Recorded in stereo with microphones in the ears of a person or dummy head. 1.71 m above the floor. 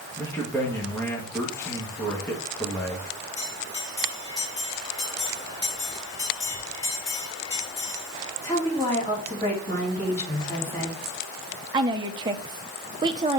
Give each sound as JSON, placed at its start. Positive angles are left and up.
{"t": 0.2, "sound": "a man speaking", "side_deg": 10, "distance_m": 1.8}
{"t": 3.4, "sound": "a bell", "side_deg": 20, "distance_m": 5.0}
{"t": 8.4, "sound": "a woman speaking", "side_deg": 15, "distance_m": 4.5}
{"t": 11.7, "sound": "a woman speaking", "side_deg": -25, "distance_m": 0.8}